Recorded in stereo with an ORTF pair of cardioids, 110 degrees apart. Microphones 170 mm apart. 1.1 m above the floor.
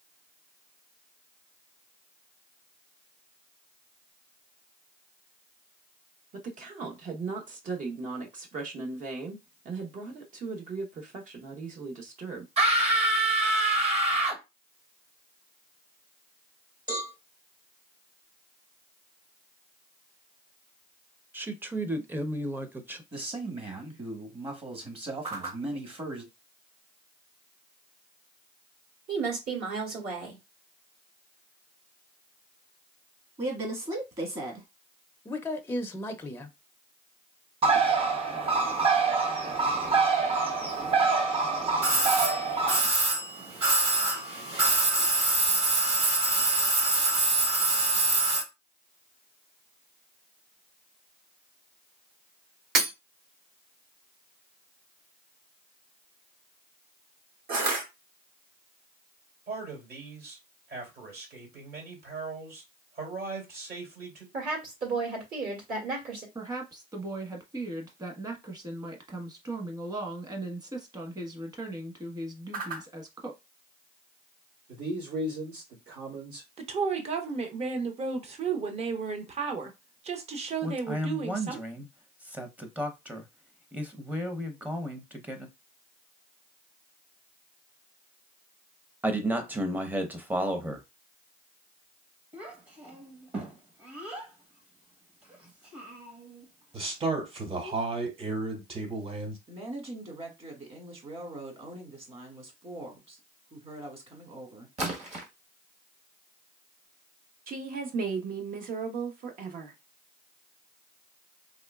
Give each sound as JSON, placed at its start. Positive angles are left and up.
{"t": 6.3, "sound": "a woman speaking", "azimuth_deg": -50, "distance_m": 1.0}
{"t": 12.6, "sound": "a scream", "azimuth_deg": -40, "distance_m": 1.3}
{"t": 16.9, "sound": "a cowbell", "azimuth_deg": -50, "distance_m": 2.5}
{"t": 21.3, "sound": "a woman speaking", "azimuth_deg": -10, "distance_m": 0.7}
{"t": 23.1, "sound": "a man speaking", "azimuth_deg": -35, "distance_m": 1.4}
{"t": 25.2, "sound": "a whoosh", "azimuth_deg": -35, "distance_m": 1.7}
{"t": 29.1, "sound": "a woman speaking", "azimuth_deg": -65, "distance_m": 2.0}
{"t": 33.4, "sound": "a woman speaking", "azimuth_deg": -35, "distance_m": 1.7}
{"t": 35.2, "sound": "a man speaking", "azimuth_deg": 15, "distance_m": 0.5}
{"t": 37.6, "sound": "a bird", "azimuth_deg": -35, "distance_m": 0.8}
{"t": 41.8, "sound": "a doorbell", "azimuth_deg": -40, "distance_m": 1.6}
{"t": 52.8, "sound": "breaking glass", "azimuth_deg": -70, "distance_m": 2.0}
{"t": 57.5, "sound": "crushing", "azimuth_deg": -60, "distance_m": 2.0}
{"t": 59.5, "sound": "a man speaking", "azimuth_deg": -60, "distance_m": 2.5}
{"t": 64.3, "sound": "a woman speaking", "azimuth_deg": -60, "distance_m": 1.9}
{"t": 66.3, "sound": "a woman speaking", "azimuth_deg": -20, "distance_m": 1.2}
{"t": 72.5, "sound": "a whoosh", "azimuth_deg": -55, "distance_m": 0.9}
{"t": 74.7, "sound": "a man speaking", "azimuth_deg": -65, "distance_m": 2.0}
{"t": 76.6, "sound": "a woman speaking", "azimuth_deg": -40, "distance_m": 0.9}
{"t": 80.6, "sound": "a man speaking", "azimuth_deg": -10, "distance_m": 0.8}
{"t": 89.0, "sound": "a man speaking", "azimuth_deg": -10, "distance_m": 0.8}
{"t": 92.3, "sound": "a child speaking", "azimuth_deg": -35, "distance_m": 1.3}
{"t": 96.7, "sound": "a man speaking", "azimuth_deg": -40, "distance_m": 3.0}
{"t": 99.5, "sound": "a woman speaking", "azimuth_deg": -35, "distance_m": 1.8}
{"t": 104.8, "sound": "a splash", "azimuth_deg": -40, "distance_m": 1.3}
{"t": 107.5, "sound": "a woman speaking", "azimuth_deg": -55, "distance_m": 1.1}